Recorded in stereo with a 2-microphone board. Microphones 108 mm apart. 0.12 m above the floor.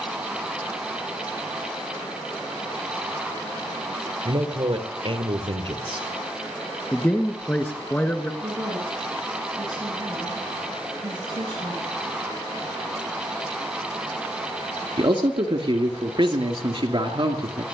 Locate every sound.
4.2 s a man speaking: 55° right (ahead or behind), 3 m
6.9 s a man speaking: 15° left (ahead or behind), 1.6 m
8.4 s a woman speaking: 45° right (ahead or behind), 9.5 m
15.0 s a man speaking: 50° right (ahead or behind), 2 m